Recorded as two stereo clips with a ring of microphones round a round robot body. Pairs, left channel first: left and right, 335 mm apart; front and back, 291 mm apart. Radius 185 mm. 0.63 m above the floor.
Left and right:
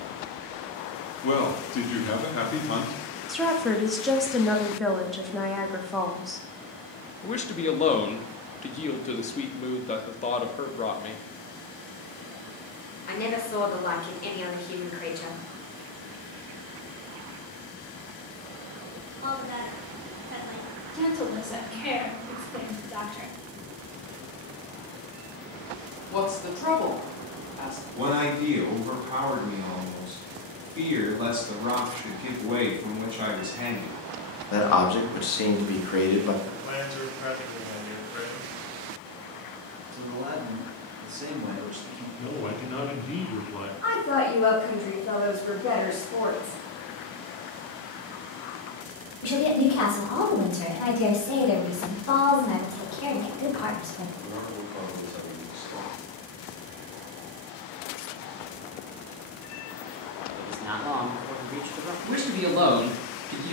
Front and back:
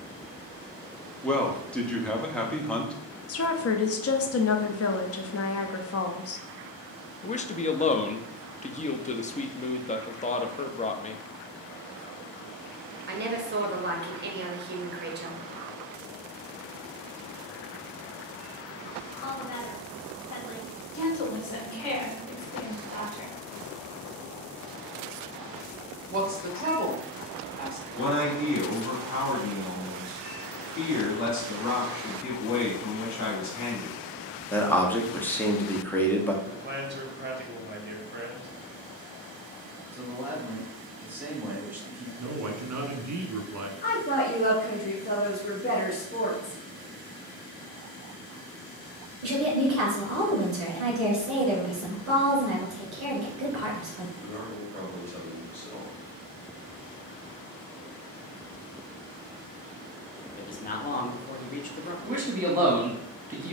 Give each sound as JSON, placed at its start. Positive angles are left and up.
{"t": 1.2, "sound": "a man speaking", "azimuth_deg": 85, "distance_m": 1.1}
{"t": 3.3, "sound": "a woman speaking", "azimuth_deg": 0, "distance_m": 0.8}
{"t": 7.2, "sound": "a man speaking", "azimuth_deg": 40, "distance_m": 0.6}
{"t": 13.1, "sound": "a woman speaking", "azimuth_deg": 140, "distance_m": 1.2}
{"t": 19.2, "sound": "a woman speaking", "azimuth_deg": -30, "distance_m": 1.6}
{"t": 20.9, "sound": "a woman speaking", "azimuth_deg": 0, "distance_m": 2.5}
{"t": 26.1, "sound": "a woman speaking", "azimuth_deg": 120, "distance_m": 2.0}
{"t": 27.9, "sound": "a man speaking", "azimuth_deg": -15, "distance_m": 2.0}
{"t": 34.5, "sound": "a man speaking", "azimuth_deg": 85, "distance_m": 0.9}
{"t": 36.4, "sound": "a man speaking", "azimuth_deg": 130, "distance_m": 1.6}
{"t": 39.9, "sound": "a man speaking", "azimuth_deg": -105, "distance_m": 1.1}
{"t": 42.2, "sound": "a man speaking", "azimuth_deg": 160, "distance_m": 1.2}
{"t": 43.8, "sound": "a woman speaking", "azimuth_deg": 50, "distance_m": 1.5}
{"t": 49.2, "sound": "a woman speaking", "azimuth_deg": 140, "distance_m": 2.5}
{"t": 54.2, "sound": "a man speaking", "azimuth_deg": 95, "distance_m": 2.5}
{"t": 60.4, "sound": "a man speaking", "azimuth_deg": -15, "distance_m": 0.8}
{"t": 62.0, "sound": "a man speaking", "azimuth_deg": -105, "distance_m": 0.9}